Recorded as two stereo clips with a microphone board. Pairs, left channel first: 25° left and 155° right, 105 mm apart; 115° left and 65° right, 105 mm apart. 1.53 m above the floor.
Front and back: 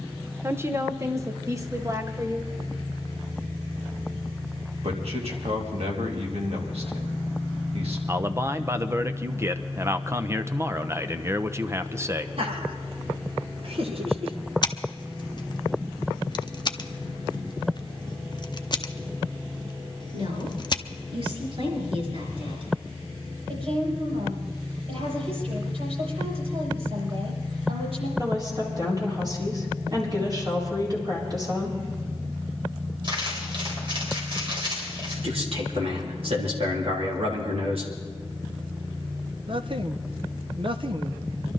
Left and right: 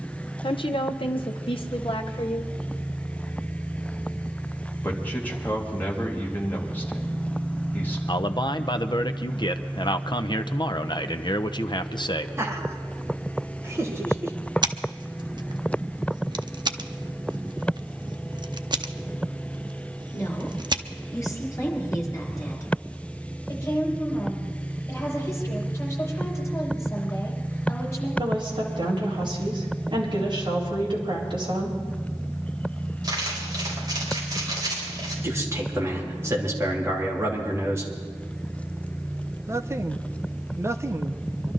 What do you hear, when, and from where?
0.4 s a woman speaking: 135° left, 0.8 m; by 2.5 s 145° left, 2.0 m
4.8 s a man speaking: 175° right, 2.5 m
8.1 s a man speaking: 145° left, 0.7 m
12.4 s laughter: 130° right, 1.5 m
14.6 s scissors: 25° right, 0.6 m
20.1 s a woman speaking: 170° left, 5 m
23.5 s a woman speaking: 175° left, 6.5 m
28.2 s a woman speaking: 110° right, 4 m
33.0 s crumpling: 120° right, 4.5 m
35.2 s a man speaking: 130° right, 3 m
39.5 s a man speaking: 130° right, 0.7 m